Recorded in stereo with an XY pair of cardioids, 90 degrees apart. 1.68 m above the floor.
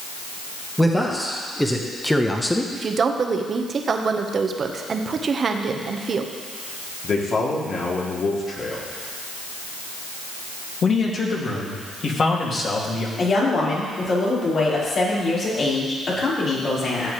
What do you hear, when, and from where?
0.8 s a man speaking: 5° left, 2 m; by 2.6 s 10° left, 1.0 m
2.8 s a woman speaking: 50° right, 1.3 m
7.0 s a man speaking: 50° left, 3 m
10.8 s a man speaking: 50° left, 2.5 m
13.2 s a woman speaking: 60° left, 5 m